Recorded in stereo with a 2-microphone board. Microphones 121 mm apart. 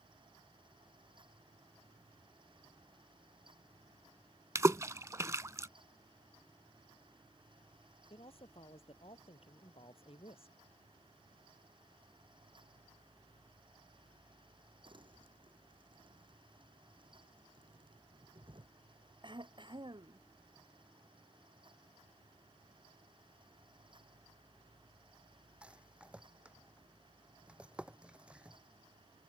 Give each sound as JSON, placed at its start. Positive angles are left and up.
{"t": 4.5, "sound": "a splash", "side_deg": -25}
{"t": 8.1, "sound": "a man speaking", "side_deg": 55}
{"t": 14.8, "sound": "crumpling", "side_deg": -45}
{"t": 19.2, "sound": "throat clearing", "side_deg": -45}
{"t": 25.6, "sound": "a rattle", "side_deg": -10}